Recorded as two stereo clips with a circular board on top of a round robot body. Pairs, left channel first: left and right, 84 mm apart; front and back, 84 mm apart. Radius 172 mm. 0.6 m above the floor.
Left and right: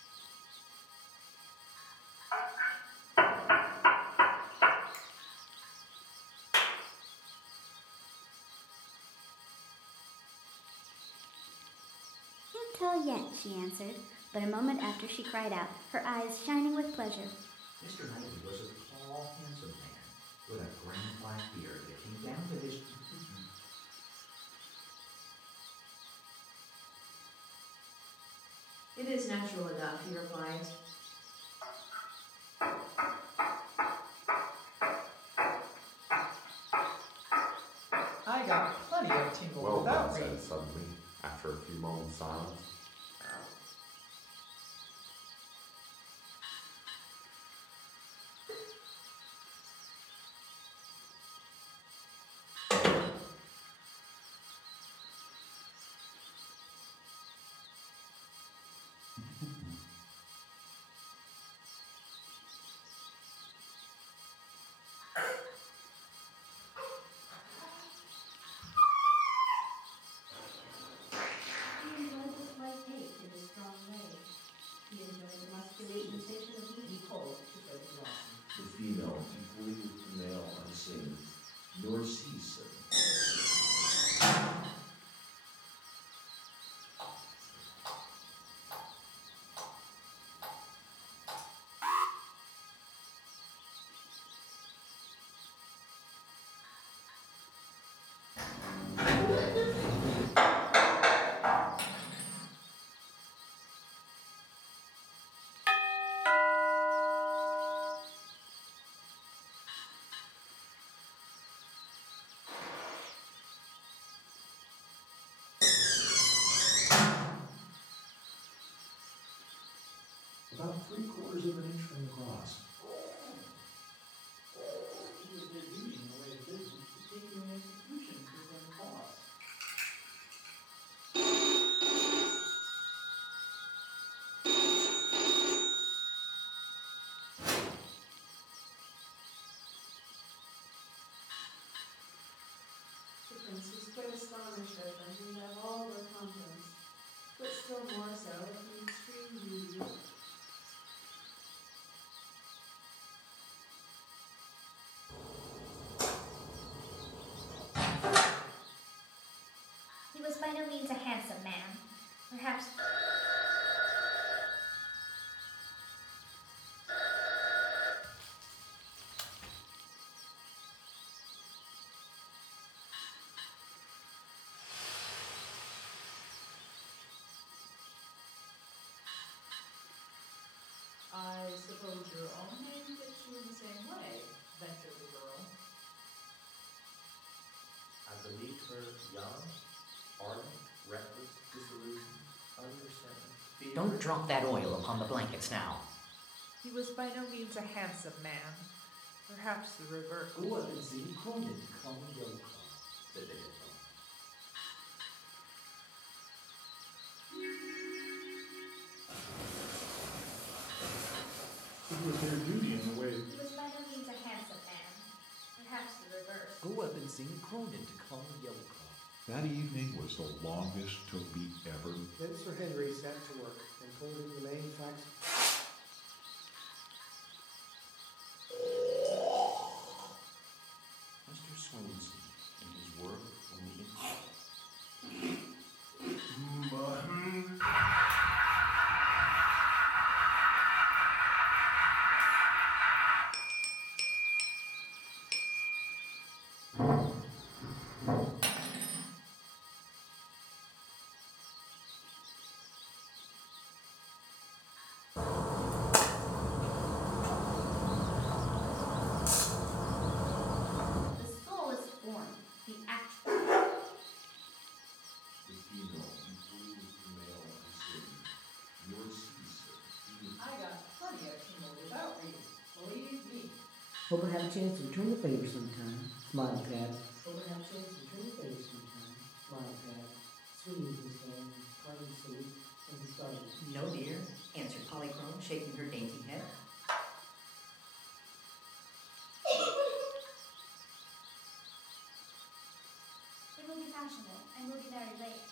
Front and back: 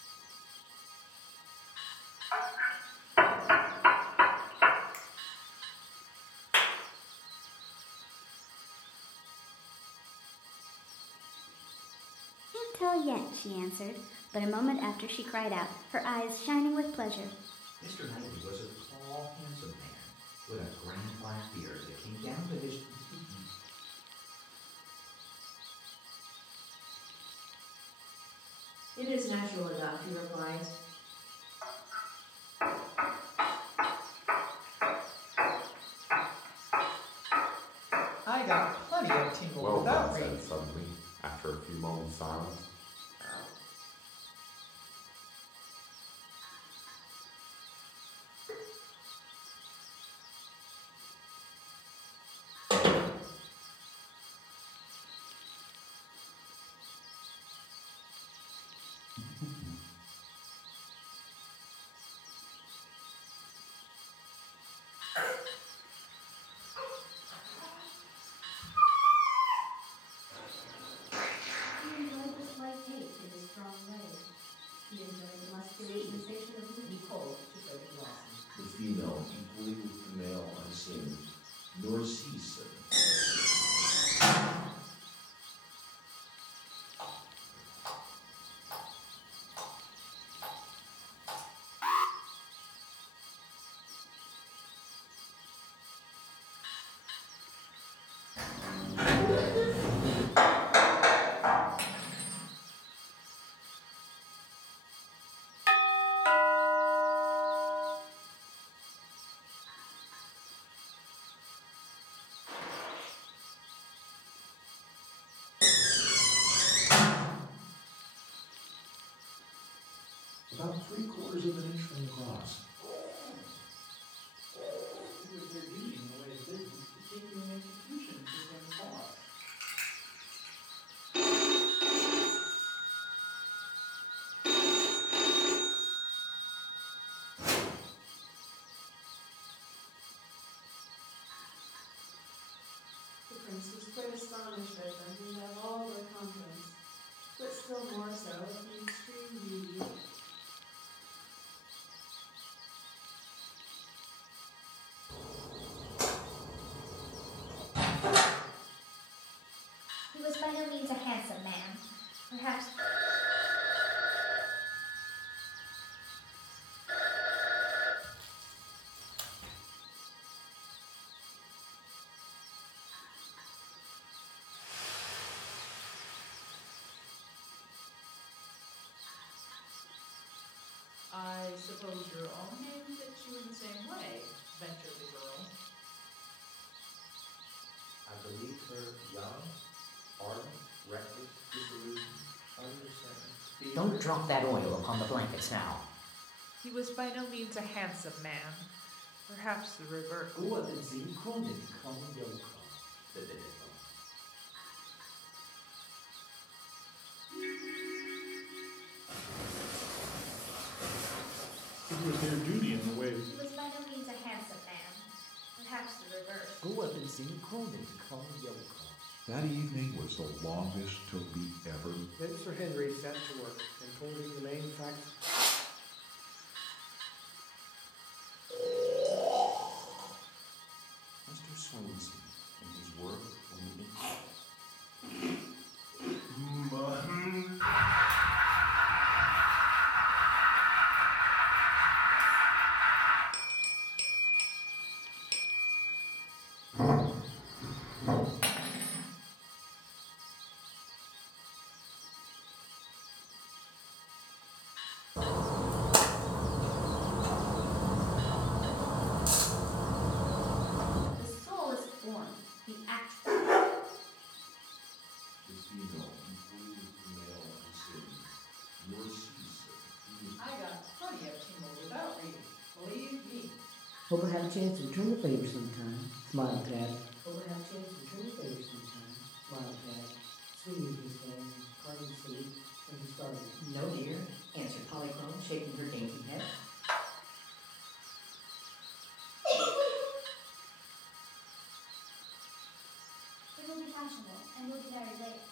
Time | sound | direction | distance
2.3 | hammering | 115° left | 1.5 m
4.9 | a finger snap | 70° left | 0.9 m
6.5 | a clap | 60° left | 0.8 m
12.5 | a woman speaking | 50° right | 0.6 m
17.8 | a man speaking | 110° right | 2.5 m
22.9 | breathing | 170° left | 0.7 m
29.0 | a woman speaking | 170° left | 1.1 m
31.6 | hammering | 95° left | 1.3 m
38.3 | a woman speaking | 50° right | 0.9 m
39.6 | a man speaking | 50° right | 0.8 m
43.2 | a clink | 30° left | 0.7 m
48.5 | tapping | 110° right | 2.5 m
52.7 | a door slam | 175° left | 1.1 m
59.2 | breathing | straight ahead | 0.8 m
65.2 | a baby crying | 120° left | 2 m
70.3 | a bird | 120° right | 1.2 m
71.8 | a woman speaking | 120° left | 2 m
75.8 | a woman speaking | 95° left | 1.9 m
78.5 | a man speaking | 90° left | 1.4 m
82.9 | a door slam | 75° left | 1.4 m
87.0 | a running tap | 120° right | 2 m
91.8 | an alarm | 55° right | 0.6 m
98.4 | a sliding door | 125° left | 1.2 m
100.4 | hammering | 25° left | 0.9 m
101.8 | cutlery clinking | 120° left | 0.8 m
105.7 | a doorbell | 145° right | 1.2 m
112.5 | a gunshot | 125° right | 2.5 m
115.6 | a door slam | 55° left | 0.9 m
120.5 | a man speaking | 125° right | 1.5 m
122.8 | a zipper | 105° right | 1.7 m
125.2 | a man speaking | 115° right | 1.9 m
129.4 | a rattle | 60° right | 0.8 m
131.1 | a phone ringing | 100° right | 0.6 m
137.4 | a whoosh | 130° right | 0.8 m
143.3 | a woman speaking | 105° left | 1.5 m
148.9 | tapping | 55° left | 0.6 m
155.1 | a splash | 105° left | 1.8 m
157.8 | a dog barking | 175° left | 1.1 m
160.1 | a woman speaking | 5° right | 1.0 m
162.8 | a phone ringing | 65° left | 1.2 m
168.0 | sawing | 170° left | 0.6 m
174.5 | a splash | 65° left | 1.5 m
181.1 | a woman speaking | 90° right | 1.2 m
188.1 | a man speaking | 175° right | 1.3 m
193.8 | a man speaking | 10° left | 0.7 m
196.6 | a woman speaking | 110° right | 0.6 m
200.3 | a man speaking | 115° left | 1.2 m
207.3 | a ringtone | 90° right | 2 m
209.1 | crumpling | 110° right | 1.9 m
211.9 | a man speaking | 80° right | 0.8 m
213.3 | a woman speaking | 115° left | 2 m
216.6 | a man speaking | 170° right | 0.6 m
219.3 | a man speaking | 155° left | 0.6 m
222.2 | a man speaking | 65° right | 0.7 m
225.2 | tearing paper | 150° right | 0.7 m
228.5 | snoring | 135° left | 1.0 m
231.3 | a man speaking | 35° right | 0.8 m
233.9 | chewing | 80° right | 0.6 m
236.3 | singing | 55° left | 1.3 m
237.6 | an alarm | 155° right | 1.3 m
243.3 | a bell | straight behind | 0.7 m
246.7 | a crack | 115° right | 1.6 m
248.4 | cutlery clinking | 70° right | 0.6 m
255.2 | a splash | 155° left | 0.6 m
261.2 | a woman speaking | 35° left | 1.0 m
263.2 | a dog barking | 85° left | 1.6 m
265.4 | a man speaking | 130° left | 1.6 m
270.4 | a woman speaking | 100° right | 2 m
274.1 | a man speaking | 140° right | 0.6 m
277.2 | a man speaking | 100° right | 1.9 m
283.6 | a man speaking | 175° right | 1.1 m
286.9 | a clap | 105° right | 1.0 m
289.4 | a giggle | 95° right | 2.5 m
293.6 | a woman speaking | 175° right | 1.2 m